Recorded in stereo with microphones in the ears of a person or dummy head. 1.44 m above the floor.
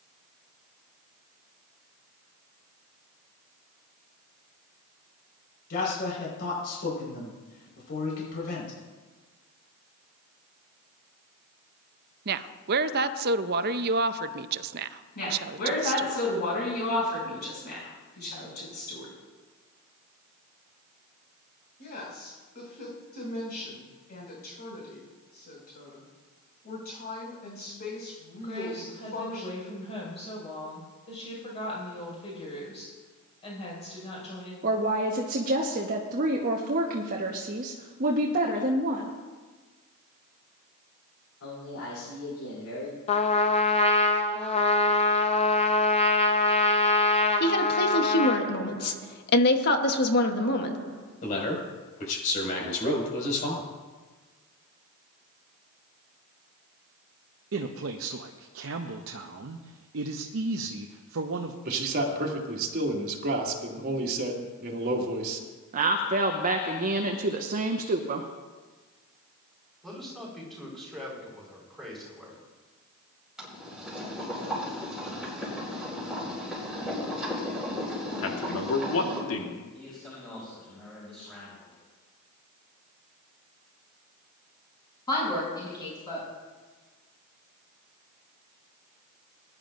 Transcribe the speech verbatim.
Jasper had not spoken them before he could prevent. Now, where's that soda water you offered me just now? Now, where's that soda water you offered me just now? He shouted to the steward. Yes, the fifth dimension and eternity, said Toto, where time and space rules and had function. Been away from home so long that she had forgotten the old figures, and hence did not join in. Or why is it suggested that three or four confederacies would be better than one? Only I see again very... He had a playful humor at moments, and they thought this was one of the moments. The letter, which Sir Magnus wrote, was as follows. In a place like Campbelltown, it is easy for one of... But she sat perfectly still in his grasp and only said in a low voice, I fell back again into the same stupor. Let us not be too extravagant with our praise, however. And remember one thing. He is coming also to narrate this ramble. Find word indicates both.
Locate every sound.
5.7 s a man speaking: 55° left (ahead or behind), 4.5 m
12.2 s a woman speaking: 60° right (ahead or behind), 0.7 m
15.2 s a woman speaking: 60° left (ahead or behind), 6.5 m
21.8 s a woman speaking: 55° left (ahead or behind), 5.5 m
28.4 s a woman speaking: 35° left (ahead or behind), 5.5 m
34.6 s a woman speaking: 50° right (ahead or behind), 1.1 m
41.4 s a man speaking: 85° left, 6 m
43.1 s a trumpet: 35° left (ahead or behind), 0.7 m
47.4 s a woman speaking: 55° left (ahead or behind), 1.1 m
51.2 s a man speaking: 45° left (ahead or behind), 5.5 m
57.5 s a man speaking: 70° right (ahead or behind), 0.6 m
61.6 s a man speaking: 55° right (ahead or behind), 2 m
65.7 s a woman speaking: 40° right (ahead or behind), 0.7 m
69.8 s a man speaking: 5° left (ahead or behind), 4.5 m
73.4 s boiling: 5° right (ahead or behind), 4.5 m
78.2 s a man speaking: 75° left (ahead or behind), 1.6 m
79.7 s a man speaking: 10° left (ahead or behind), 4 m
85.1 s a woman speaking: 25° left (ahead or behind), 6.5 m